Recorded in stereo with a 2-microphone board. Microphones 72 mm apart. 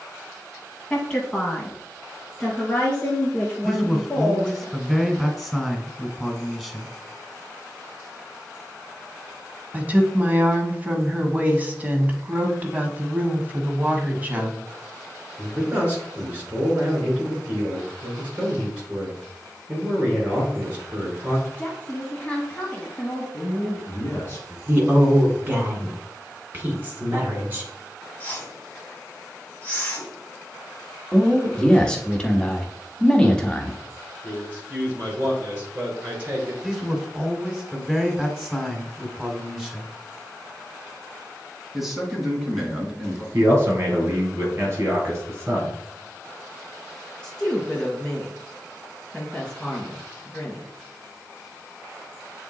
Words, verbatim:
Petrified, the horizon which This one was always beholds. a very bad sign with Polynesia. I took my arm from her waist and groped about the room for the water jug. In the dusk we stole out into the field where the stone heaps were, and where we had oftenest heard talk. Just easy homecoming from old. Oh, yes. The old gang. Pete's marriage. Oh, yes, returned I, many a time. You'll excuse my bluntness, but I take it. This was always a very bad sign with Polynesia. His second in command and He also made a league with Antiochus the son. Stupid of me, confessed Harmon, grinning.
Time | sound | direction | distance
0.9 | a woman speaking | 10° left (ahead or behind) | 1.1 m
3.6 | a man speaking | centre (ahead or behind) | 1.4 m
9.7 | a woman speaking | 25° right (ahead or behind) | 1.0 m
15.4 | a man speaking | 25° right (ahead or behind) | 3 m
21.6 | a woman speaking | 15° left (ahead or behind) | 1.5 m
23.3 | a man speaking | 25° left (ahead or behind) | 1.5 m
24.7 | a man speaking | 30° right (ahead or behind) | 2 m
28.2 | a whoosh | 20° left (ahead or behind) | 1.5 m
31.1 | a man speaking | 10° left (ahead or behind) | 1.0 m
34.2 | a man speaking | 25° right (ahead or behind) | 3 m
36.6 | a man speaking | 5° right (ahead or behind) | 1.3 m
41.7 | a man speaking | 5° right (ahead or behind) | 2 m
43.3 | a man speaking | 40° right (ahead or behind) | 3.5 m
47.2 | a woman speaking | 10° left (ahead or behind) | 2.5 m